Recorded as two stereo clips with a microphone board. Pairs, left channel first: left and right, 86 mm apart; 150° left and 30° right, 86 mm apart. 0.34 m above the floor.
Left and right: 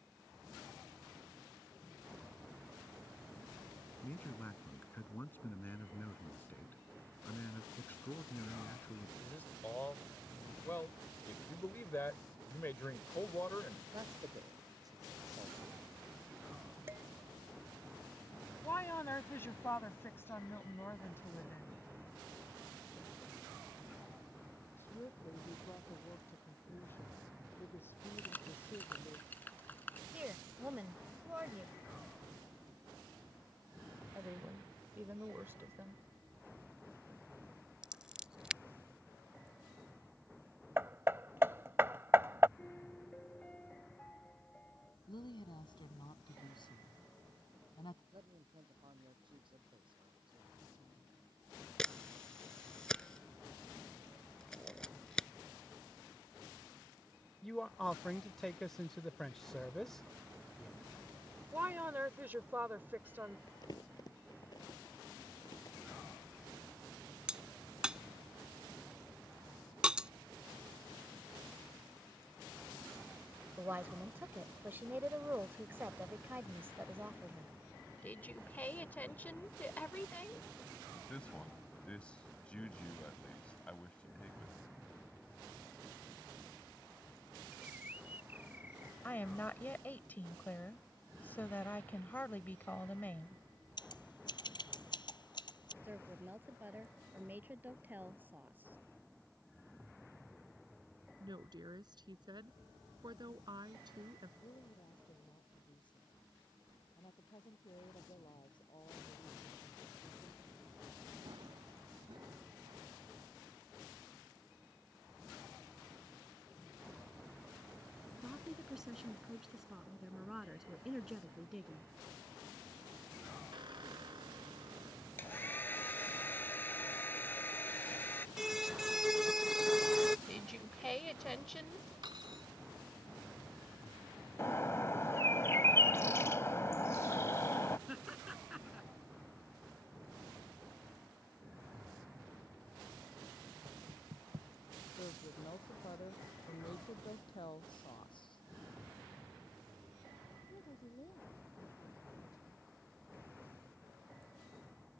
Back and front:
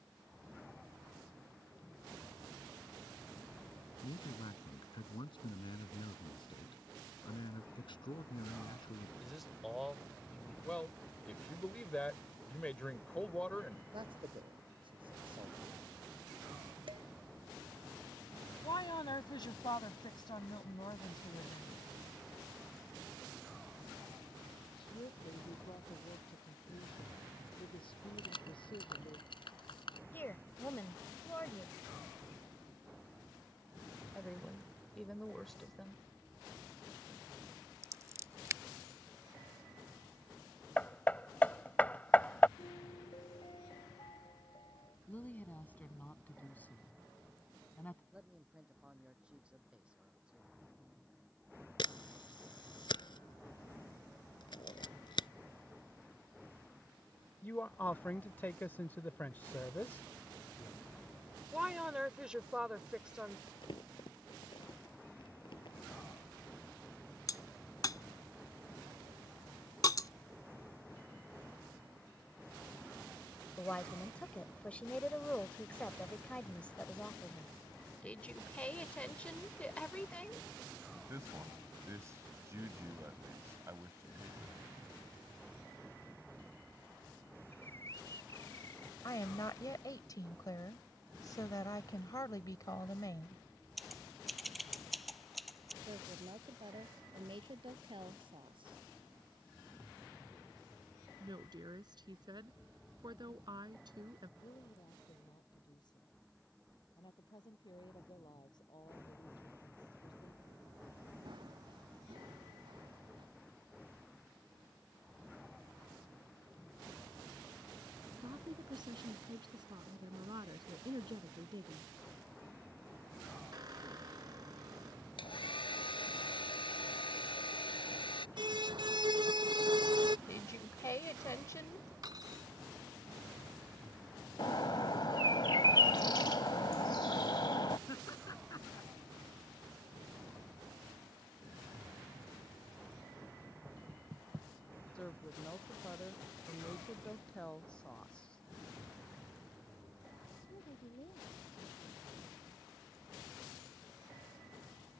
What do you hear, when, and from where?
4.0 s a man speaking: 155° left
9.2 s a man speaking: 55° left
10.6 s a man speaking: 90° left
13.9 s a man speaking: 45° right
16.9 s dishes clattering: 30° right
18.6 s a woman speaking: 150° left
24.8 s a woman speaking: 155° left
28.2 s keys jangling: 160° left
30.1 s a woman speaking: 155° right
34.1 s a woman speaking: 125° right
37.8 s scissors: 15° right
40.8 s hammering: 145° right
42.6 s a piano: 165° left
45.1 s a woman speaking: 80° left
48.1 s a man speaking: 110° right
51.8 s a camera shutter: 170° left
57.4 s a man speaking: 170° left
61.5 s a woman speaking: 95° right
63.5 s crumpling: 125° left
67.3 s a crack: 170° right
73.6 s a woman speaking: 145° right
78.0 s a woman speaking: 110° left
81.0 s a man speaking: 15° left
87.5 s a bird: 160° right
89.0 s a woman speaking: 150° left
93.8 s scissors: 60° left
95.8 s a woman speaking: 20° right
101.2 s a woman speaking: 60° right
104.4 s a woman speaking: 115° left
111.2 s running footsteps: 60° right; by 113.3 s 55° right
118.2 s a woman speaking: 5° right
123.5 s a squeak: 70° right
125.2 s a hair dryer: 155° left
128.4 s a car horn: 5° right
130.3 s a woman speaking: 175° left
132.0 s cutlery clinking: 65° right
134.4 s a bird: 140° left
137.9 s laughter: 170° right
143.7 s knocking: 100° right
144.9 s a woman speaking: 70° left
150.5 s a woman speaking: 135° left